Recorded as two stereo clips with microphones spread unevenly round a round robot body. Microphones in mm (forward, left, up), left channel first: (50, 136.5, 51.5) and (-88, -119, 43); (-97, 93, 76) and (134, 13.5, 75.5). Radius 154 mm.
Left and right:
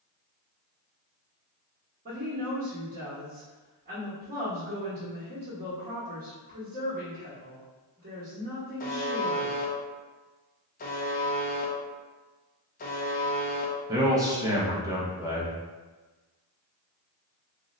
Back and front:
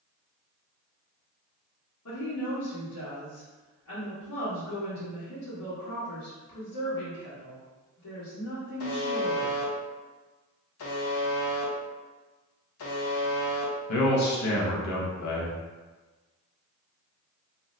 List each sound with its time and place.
2.0 s a woman speaking: straight behind, 1.4 m
8.8 s a buzzer: 125° left, 0.7 m
13.9 s a man speaking: 165° left, 1.0 m